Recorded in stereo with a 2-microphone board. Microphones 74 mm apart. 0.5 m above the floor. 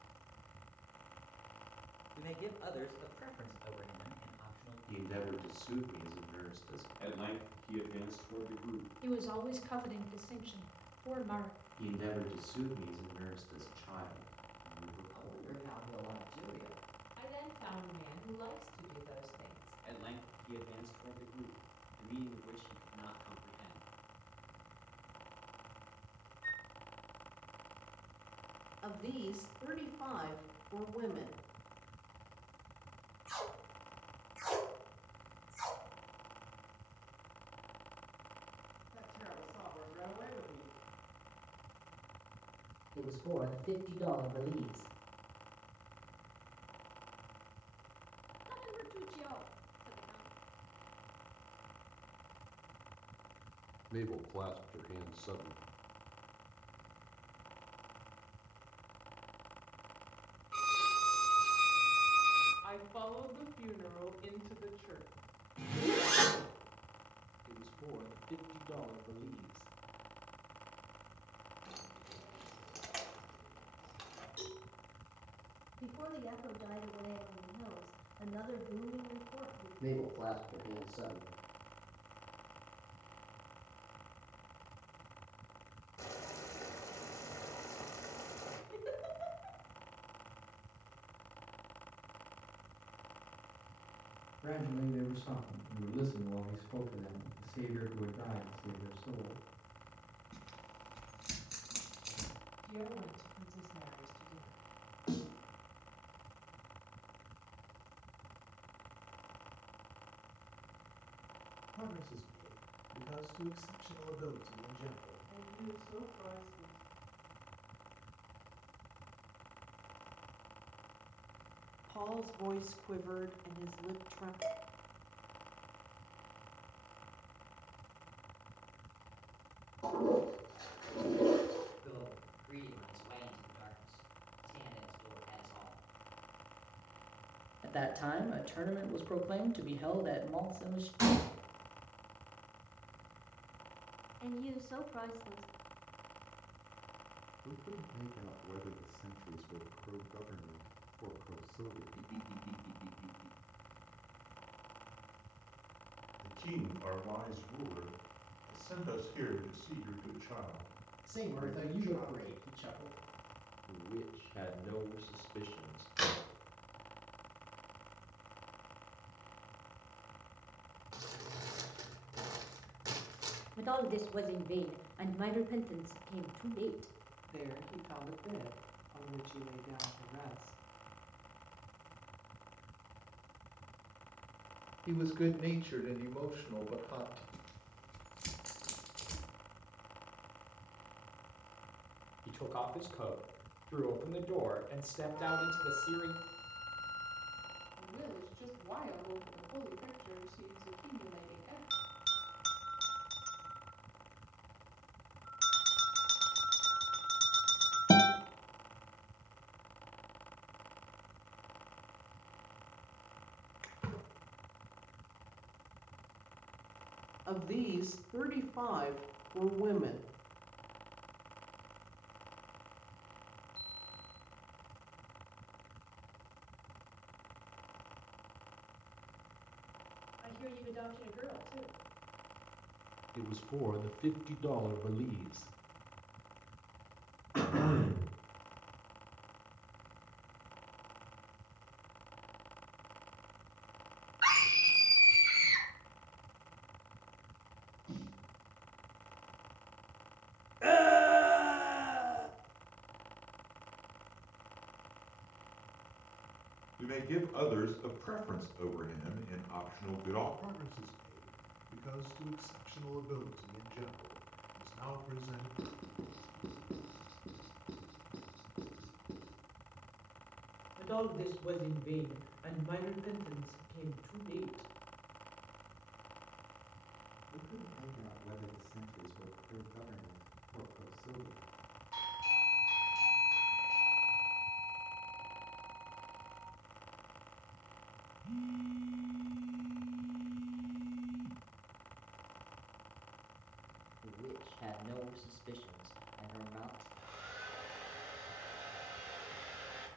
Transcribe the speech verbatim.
We may give others a preference over him in optional He duties. endeavored to soothe me as a nurse does. At length he advanced toward the group. He was always coveting distinction. Poor Mark. He endeavored to soothe me as a nurse does a child. I wonder how he'll like Julia. I then found a man who likes to do those things. At length he advanced toward the group, the meaning of which he could not comprehend. Of these, thirty-five were women. That terrible software's run away with me. It was for the fifty dollar release. Cousin Bertuccio, said the Count. Mabel clasped her hands suddenly. I followed the funeral into the church. It was for the fifty dollar valise. Before the echo died away among the hills, another booming report would... Mabel clasped her hands suddenly. Gradually they were softened and would listen while he spoke to them of the Savior who had died to save their souls. Pierre went to Princess Mary's to dinner. Progress is made because to exceptional ability in general. And he is so priceless. Paul's voice quivered and his lip trembled. Philip would greet him on his way into the darkness, stand at his door, that is all. At that time, a tournament was proclaimed to be held at Mont-Saint-Michel. And he is so priceless. We couldn't make out whether the sentries were pro-government or pro-Soviet. The king, our wise ruler, has sent us here to see your good child. Say, Martha, you look great, he chuckled. The witch had no suspicions. But all this was in vain, and my repentance came too late. There he found a bed, on which he lay down to rest. He was good-natured and emotional, but hot. He took off his coat, threw open the door, and stepped out into the searing... Will is just wild over the holy pictures he's accumulating ever. Of these, thirty-five were women. I hear you've adopted a girl, too. It was for the fifty dollar valise. We may give others a preference over him in optional good office. Progress is made because to exceptional ability in general is now presented. But all this was in vain, and my repentance came too late. We couldn't make out whether the sentries were pro-government or pro-Soviet. The witch had no suspicions, and her mouth...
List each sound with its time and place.
2.2 s a man speaking: 40° left (ahead or behind), 1.0 m; by 4.8 s 25° left (ahead or behind), 1.9 m
4.9 s a man speaking: 55° left (ahead or behind), 3 m
7.0 s a man speaking: 15° left (ahead or behind), 2.0 m
9.0 s a woman speaking: 15° right (ahead or behind), 1.0 m
11.8 s a man speaking: 70° right (ahead or behind), 3 m
15.1 s a woman speaking: 30° left (ahead or behind), 3.5 m
17.2 s a woman speaking: 65° left (ahead or behind), 3.5 m
19.8 s a man speaking: 15° left (ahead or behind), 2.5 m
26.4 s a flute: 30° left (ahead or behind), 0.8 m
28.8 s a woman speaking: 15° right (ahead or behind), 1.4 m
33.3 s tape being pulled: 5° right (ahead or behind), 1.3 m
38.9 s a man speaking: 50° left (ahead or behind), 3.5 m
43.0 s a man speaking: 25° right (ahead or behind), 1.6 m
48.5 s a woman speaking: 5° right (ahead or behind), 0.8 m
53.9 s a man speaking: 10° left (ahead or behind), 0.9 m
60.5 s a violin: 5° left (ahead or behind), 0.7 m
62.6 s a woman speaking: 20° left (ahead or behind), 1.2 m
65.6 s a zipper: 15° left (ahead or behind), 1.6 m
67.5 s a man speaking: 15° left (ahead or behind), 1.0 m
71.7 s keys jangling: 5° right (ahead or behind), 0.8 m
74.4 s a cowbell: 30° right (ahead or behind), 1.6 m
75.8 s a woman speaking: 60° right (ahead or behind), 3 m
79.8 s a man speaking: 45° right (ahead or behind), 1.9 m
86.0 s boiling: 45° left (ahead or behind), 0.9 m
88.7 s a giggle: centre (ahead or behind), 2 m
94.4 s a man speaking: 55° left (ahead or behind), 2.5 m
100.3 s tearing paper: centre (ahead or behind), 1.7 m
102.6 s a woman speaking: 65° right (ahead or behind), 3 m
105.1 s a snare drum: 70° left (ahead or behind), 0.5 m
111.8 s a man speaking: 40° left (ahead or behind), 3 m
115.3 s a woman speaking: 45° right (ahead or behind), 2 m
121.9 s a woman speaking: 25° right (ahead or behind), 0.7 m
124.4 s dishes clattering: 20° right (ahead or behind), 0.9 m
129.8 s a toilet flushing: 65° left (ahead or behind), 2 m
131.8 s a man speaking: 35° left (ahead or behind), 4 m
137.6 s a man speaking: 20° right (ahead or behind), 1.0 m
141.0 s a gunshot: 45° right (ahead or behind), 1.6 m
144.2 s a woman speaking: 15° left (ahead or behind), 0.8 m
147.4 s a man speaking: 10° right (ahead or behind), 0.9 m
152.0 s laughter: 30° left (ahead or behind), 3.5 m
156.2 s a man speaking: 55° right (ahead or behind), 2.5 m
161.1 s a man speaking: 55° right (ahead or behind), 2.5 m
163.7 s a man speaking: 35° left (ahead or behind), 1.1 m
166.0 s a crack: 5° left (ahead or behind), 2.5 m
170.9 s crumpling: 60° right (ahead or behind), 0.9 m
173.6 s a woman speaking: 30° right (ahead or behind), 0.8 m
177.3 s a woman speaking: 25° right (ahead or behind), 1.1 m
179.8 s a camera shutter: 60° left (ahead or behind), 0.5 m
184.9 s a man speaking: 25° right (ahead or behind), 1.4 m
187.3 s tearing paper: 10° left (ahead or behind), 1.3 m
192.2 s a man speaking: 20° left (ahead or behind), 1.2 m
195.1 s a flute: 60° left (ahead or behind), 0.9 m
197.8 s a woman speaking: 50° right (ahead or behind), 2 m
201.7 s a bell: 10° left (ahead or behind), 1.3 m
207.9 s a guitar: 60° left (ahead or behind), 0.6 m
213.6 s a splash: 25° right (ahead or behind), 0.7 m
217.3 s a woman speaking: 30° right (ahead or behind), 0.9 m
223.6 s a chime: 70° right (ahead or behind), 1.8 m
230.2 s a woman speaking: 10° left (ahead or behind), 2.5 m
233.2 s a man speaking: 20° left (ahead or behind), 0.8 m
237.3 s throat clearing: 30° left (ahead or behind), 3.5 m
244.2 s a scream: 65° right (ahead or behind), 2 m
247.9 s a snare drum: 75° left (ahead or behind), 2.5 m
250.6 s a shout: 30° right (ahead or behind), 0.8 m
256.8 s a man speaking: 35° left (ahead or behind), 1.2 m
260.4 s a man speaking: 30° right (ahead or behind), 1.3 m
265.6 s writing: 25° right (ahead or behind), 1.0 m
270.8 s a woman speaking: 25° left (ahead or behind), 1.6 m
277.3 s a man speaking: 65° left (ahead or behind), 3.5 m
281.9 s a doorbell: 50° right (ahead or behind), 3 m
288.2 s a phone buzzing: 40° right (ahead or behind), 3.5 m
294.0 s a man speaking: 15° right (ahead or behind), 0.8 m
296.8 s a hair dryer: 25° right (ahead or behind), 2.0 m